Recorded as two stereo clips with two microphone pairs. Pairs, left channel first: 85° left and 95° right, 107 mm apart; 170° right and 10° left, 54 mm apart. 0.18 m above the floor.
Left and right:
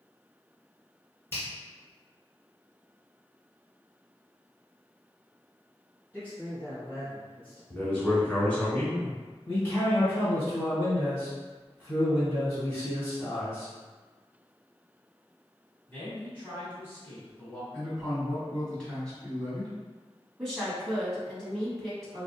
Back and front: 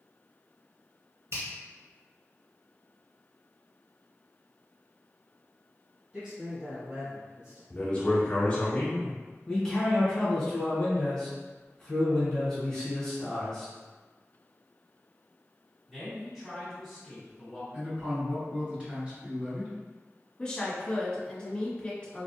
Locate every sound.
1.3 s a finger snap: 20° left, 2.0 m
6.1 s a man speaking: 50° left, 1.4 m
7.7 s a man speaking: 150° left, 1.3 m
9.5 s a man speaking: 130° left, 1.5 m
15.9 s a man speaking: 90° left, 1.4 m
17.7 s a man speaking: 10° left, 1.5 m
20.4 s a woman speaking: 160° left, 1.4 m